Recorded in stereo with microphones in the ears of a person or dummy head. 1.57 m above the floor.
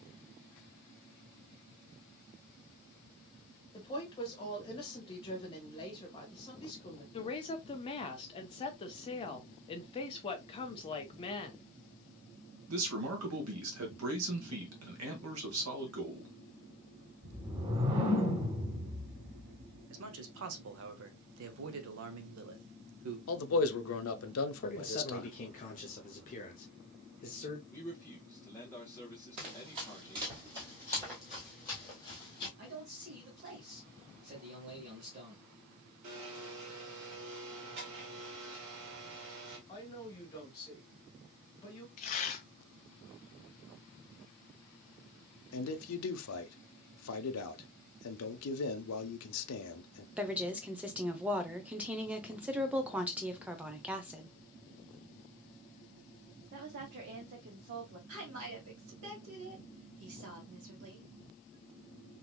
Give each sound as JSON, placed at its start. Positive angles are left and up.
{"t": 3.7, "sound": "a woman speaking", "side_deg": 25, "distance_m": 1.8}
{"t": 7.1, "sound": "a woman speaking", "side_deg": 25, "distance_m": 0.8}
{"t": 12.7, "sound": "a man speaking", "side_deg": -80, "distance_m": 1.4}
{"t": 17.2, "sound": "a whoosh", "side_deg": -30, "distance_m": 2.0}
{"t": 19.9, "sound": "a man speaking", "side_deg": -70, "distance_m": 0.8}
{"t": 23.3, "sound": "a man speaking", "side_deg": 75, "distance_m": 0.8}
{"t": 24.6, "sound": "a man speaking", "side_deg": 40, "distance_m": 0.6}
{"t": 27.7, "sound": "a man speaking", "side_deg": 10, "distance_m": 1.2}
{"t": 29.4, "sound": "running footsteps", "side_deg": -40, "distance_m": 2.0}
{"t": 32.6, "sound": "a man speaking", "side_deg": -55, "distance_m": 1.2}
{"t": 36.0, "sound": "a blender", "side_deg": -65, "distance_m": 1.7}
{"t": 39.7, "sound": "a man speaking", "side_deg": 25, "distance_m": 1.8}
{"t": 42.0, "sound": "tearing paper", "side_deg": 40, "distance_m": 0.6}
{"t": 45.5, "sound": "a man speaking", "side_deg": 80, "distance_m": 0.6}
{"t": 50.2, "sound": "a woman speaking", "side_deg": -5, "distance_m": 0.7}
{"t": 56.5, "sound": "a woman speaking", "side_deg": -50, "distance_m": 0.8}
{"t": 58.1, "sound": "a woman speaking", "side_deg": -80, "distance_m": 2.0}